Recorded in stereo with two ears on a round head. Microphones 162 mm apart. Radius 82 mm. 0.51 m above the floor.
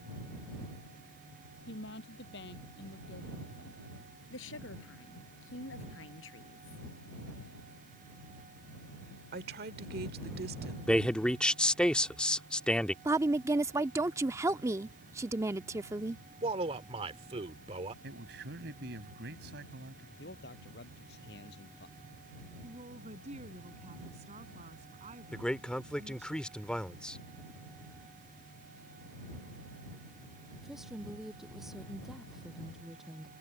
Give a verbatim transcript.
He mounted the bank and looked over it. The sugar pine, king of pine trees. I tried to gauge the distance. They had reached stasis, standing. Bobby McGinnis, why don't you help me? She demanded tearfully. Swallow up my food, Boa. It would surely be of great psychological... The old doctor rubbed his hands in fun. Roll the dear little cap of starflowers for Ivy. The great conflict increased in violence. Tristram believed it was certain death for him to return.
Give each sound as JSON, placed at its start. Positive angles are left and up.
{"t": 1.7, "sound": "a woman speaking", "side_deg": 75}
{"t": 4.3, "sound": "a woman speaking", "side_deg": 80}
{"t": 9.3, "sound": "a woman speaking", "side_deg": -60}
{"t": 10.9, "sound": "a man speaking", "side_deg": 5}
{"t": 13.1, "sound": "a woman speaking", "side_deg": -15}
{"t": 16.4, "sound": "a man speaking", "side_deg": -35}
{"t": 18.0, "sound": "a man speaking", "side_deg": -70}
{"t": 20.2, "sound": "a man speaking", "side_deg": 65}
{"t": 22.6, "sound": "a woman speaking", "side_deg": -40}
{"t": 25.3, "sound": "a man speaking", "side_deg": 5}
{"t": 30.6, "sound": "a woman speaking", "side_deg": 0}